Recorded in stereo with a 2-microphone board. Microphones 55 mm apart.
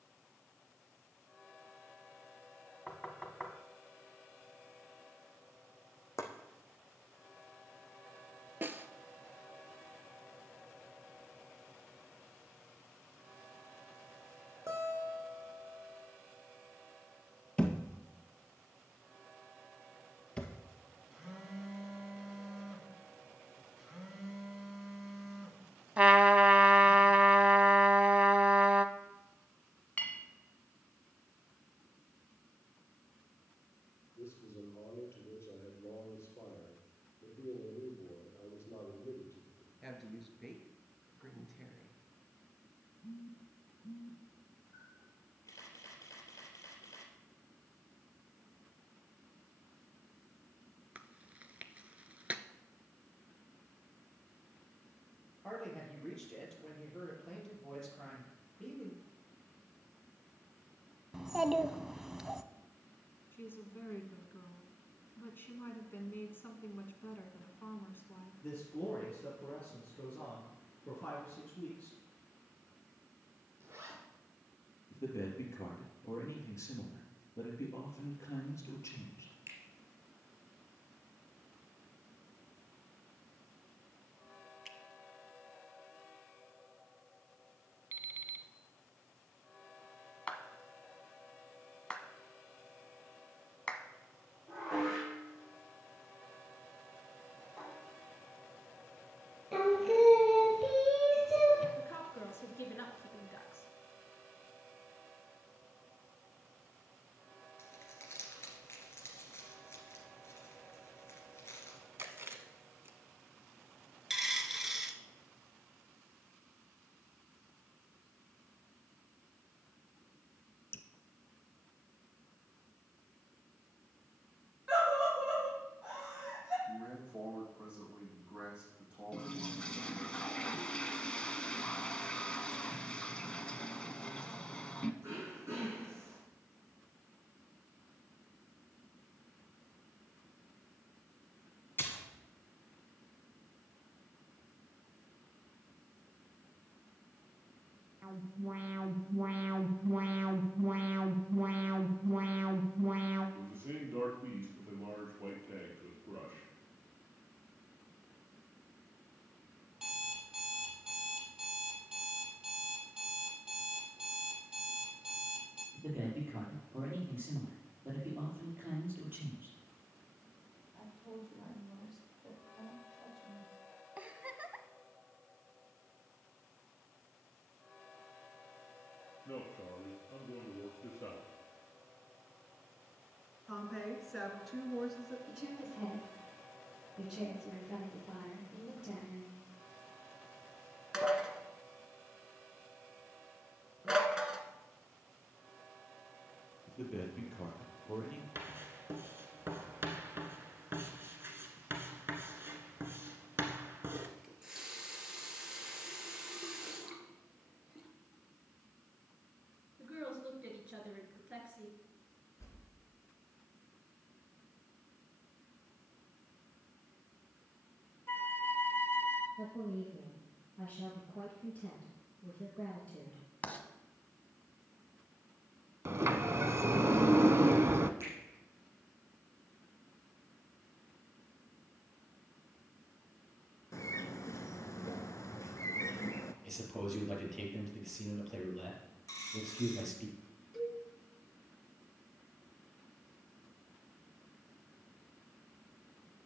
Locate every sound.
2.9 s knocking: 5° left (ahead or behind), 1.4 m
6.2 s chopping: 60° left (ahead or behind), 2 m
8.6 s a snare drum: 40° right (ahead or behind), 0.7 m
14.7 s a guitar: 60° right (ahead or behind), 3 m
17.6 s a thud: 20° left (ahead or behind), 1.7 m
21.1 s a phone buzzing: 5° right (ahead or behind), 1.8 m
26.0 s a trumpet: 25° right (ahead or behind), 0.6 m
30.0 s a clink: 30° left (ahead or behind), 1.1 m
34.2 s a man speaking: 50° left (ahead or behind), 5 m
39.8 s a woman speaking: centre (ahead or behind), 3 m
43.0 s a phone buzzing: 70° left (ahead or behind), 2.5 m
44.7 s a camera shutter: 75° left (ahead or behind), 3 m
51.0 s chewing: 25° right (ahead or behind), 0.7 m
55.4 s a man speaking: 10° left (ahead or behind), 5.5 m
61.1 s a child speaking: 10° right (ahead or behind), 0.7 m
63.3 s a woman speaking: 40° left (ahead or behind), 2 m
68.4 s a man speaking: 25° left (ahead or behind), 2.5 m
73.6 s a zipper: 50° right (ahead or behind), 3.5 m
74.9 s a man speaking: 60° left (ahead or behind), 4 m
79.5 s a finger snap: 55° right (ahead or behind), 3 m
84.7 s a finger snap: centre (ahead or behind), 1.3 m
87.9 s an alarm clock: 45° right (ahead or behind), 0.7 m
90.3 s a clap: 20° left (ahead or behind), 1.3 m
94.5 s dishes clattering: 5° right (ahead or behind), 7 m
99.5 s singing: 5° right (ahead or behind), 2.5 m
101.8 s a woman speaking: 45° left (ahead or behind), 2.5 m
107.6 s crumpling: 50° left (ahead or behind), 3 m
112.0 s chewing: 50° right (ahead or behind), 1.3 m
114.1 s a dropped coin: 5° right (ahead or behind), 1.2 m
120.7 s dripping: 45° left (ahead or behind), 0.7 m
124.7 s a scream: 20° right (ahead or behind), 7.5 m
126.7 s a man speaking: 20° right (ahead or behind), 7.5 m
129.1 s a toilet flushing: 20° left (ahead or behind), 0.9 m
135.0 s throat clearing: 50° right (ahead or behind), 6.5 m
141.8 s a splash: 40° left (ahead or behind), 2 m
148.0 s an alarm: 30° right (ahead or behind), 1.5 m
153.3 s a man speaking: 40° right (ahead or behind), 4.5 m
159.7 s an alarm clock: 10° right (ahead or behind), 4 m
165.7 s a man speaking: 40° right (ahead or behind), 6 m
170.7 s a woman speaking: 5° right (ahead or behind), 6.5 m
174.0 s a giggle: 25° right (ahead or behind), 0.8 m
179.2 s a man speaking: 55° left (ahead or behind), 2 m
183.5 s a woman speaking: centre (ahead or behind), 3 m
185.3 s a woman speaking: 10° right (ahead or behind), 6 m
190.9 s dishes clattering: 15° right (ahead or behind), 1.5 m
196.7 s a man speaking: 15° left (ahead or behind), 4 m
198.3 s writing: 45° right (ahead or behind), 1.4 m
204.2 s a running tap: 10° right (ahead or behind), 2.5 m
209.8 s a woman speaking: 25° right (ahead or behind), 3.5 m
212.4 s a whoosh: 60° left (ahead or behind), 2.5 m
218.1 s a flute: 40° left (ahead or behind), 0.6 m
219.4 s a woman speaking: 25° left (ahead or behind), 5 m
223.4 s writing: 30° left (ahead or behind), 1.1 m
225.8 s a sliding door: 50° right (ahead or behind), 0.7 m
228.0 s a finger snap: 50° right (ahead or behind), 6.5 m
233.7 s a bird: 75° left (ahead or behind), 0.7 m
236.4 s a man speaking: 5° left (ahead or behind), 5 m
239.1 s a dropped coin: 80° left, 3 m
240.5 s a cowbell: centre (ahead or behind), 2.5 m